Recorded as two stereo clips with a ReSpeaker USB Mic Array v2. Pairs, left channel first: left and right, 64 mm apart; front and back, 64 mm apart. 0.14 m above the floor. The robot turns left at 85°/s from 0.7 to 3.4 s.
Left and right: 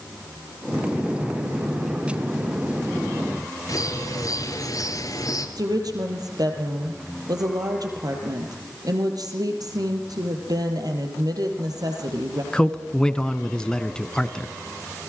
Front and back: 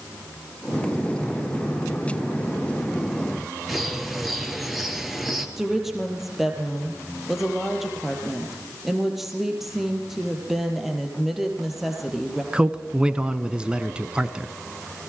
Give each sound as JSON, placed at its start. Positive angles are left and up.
{"t": 3.7, "sound": "a bird", "azimuth_deg": 90, "distance_m": 2.5}
{"t": 5.6, "sound": "a woman speaking", "azimuth_deg": -95, "distance_m": 4.0}
{"t": 12.5, "sound": "a man speaking", "azimuth_deg": 145, "distance_m": 1.1}